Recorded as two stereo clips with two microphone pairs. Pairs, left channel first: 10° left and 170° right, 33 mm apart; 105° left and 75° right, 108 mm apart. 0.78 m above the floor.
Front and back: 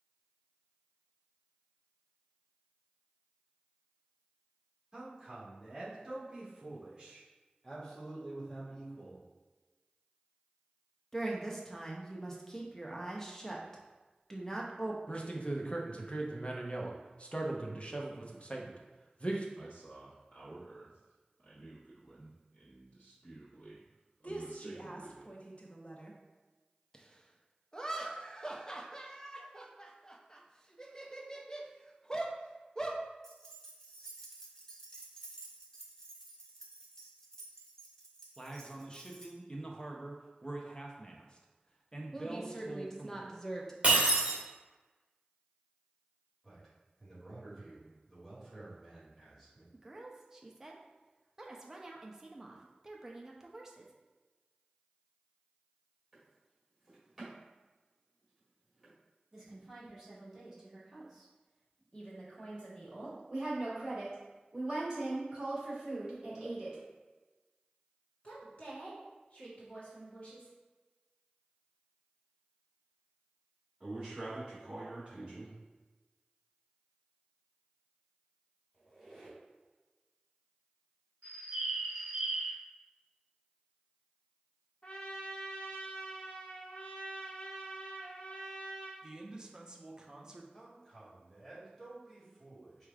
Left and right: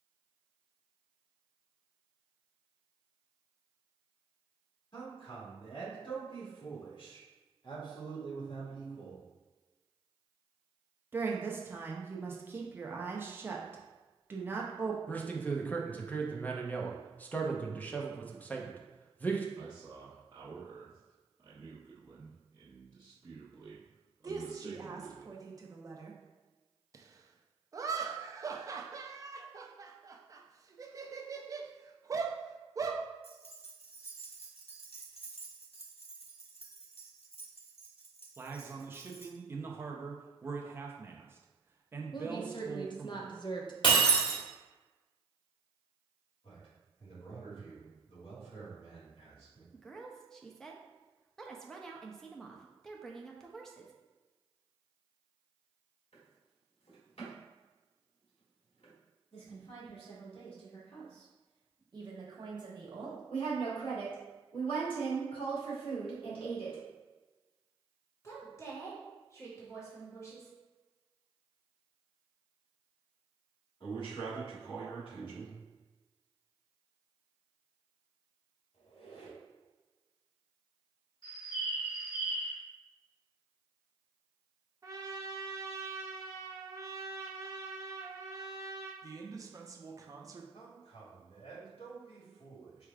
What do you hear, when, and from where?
4.9 s a man speaking: 130° left, 1.9 m
7.6 s a man speaking: 70° left, 1.3 m
11.1 s a woman speaking: 55° right, 0.7 m
15.1 s a man speaking: 30° left, 0.6 m
19.6 s a man speaking: 30° right, 1.3 m
24.2 s a woman speaking: 35° right, 0.7 m
26.9 s laughter: 55° right, 0.5 m
33.2 s keys jangling: 85° left, 0.7 m
38.4 s a man speaking: 35° right, 0.7 m
42.1 s a woman speaking: 85° left, 0.5 m
43.8 s breaking glass: 140° left, 1.1 m
46.4 s a man speaking: 100° left, 2 m
49.7 s a woman speaking: 170° right, 0.6 m
56.1 s a drawer: 105° left, 1.6 m
59.3 s a woman speaking: 115° left, 2 m
61.9 s a woman speaking: 45° right, 1.5 m
63.3 s a woman speaking: 130° left, 2 m
68.2 s a woman speaking: 45° left, 1.2 m
73.8 s a man speaking: 135° left, 1.9 m
78.7 s a squeak: 90° left, 1.8 m
81.2 s a bird: 140° left, 1.9 m
84.8 s a trumpet: 35° right, 0.9 m
89.0 s a man speaking: 120° right, 0.6 m
90.5 s a man speaking: 95° left, 1.8 m